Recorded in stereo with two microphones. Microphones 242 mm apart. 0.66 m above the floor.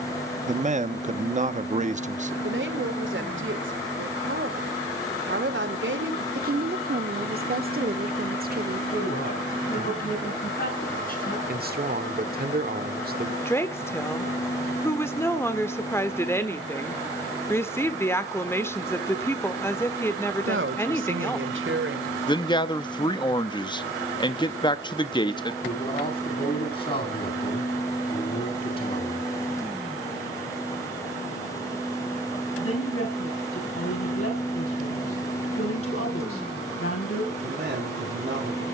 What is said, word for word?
The man could not have raised himself. The main room was empty except for the parlor. Parlor Vanguardian. The kingdom of Harmony was best delivered from its tribute. In strong but tender arms, the Drakestail, who was no longer surprised at anything, received the acclamations of the people as if he had never done no, anything else. Then gather three oranges and get back to the gate and move off the road of Southwark and move the town. Then he recollected and he left these words, going to others, grander land of love.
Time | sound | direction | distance
0.5 | a man speaking | 30° right (ahead or behind) | 1.0 m
2.4 | a woman speaking | 55° right (ahead or behind) | 2.5 m
6.3 | a woman speaking | 40° right (ahead or behind) | 1.5 m
8.9 | a woman speaking | 40° left (ahead or behind) | 6 m
11.5 | a man speaking | 40° right (ahead or behind) | 1.5 m
13.4 | a woman speaking | 10° left (ahead or behind) | 1.5 m
20.4 | a woman speaking | 55° right (ahead or behind) | 2 m
22.3 | a man speaking | 20° left (ahead or behind) | 0.8 m
25.6 | a man speaking | 40° left (ahead or behind) | 4 m
32.6 | a woman speaking | 65° left (ahead or behind) | 6.5 m
37.4 | a man speaking | 35° right (ahead or behind) | 5 m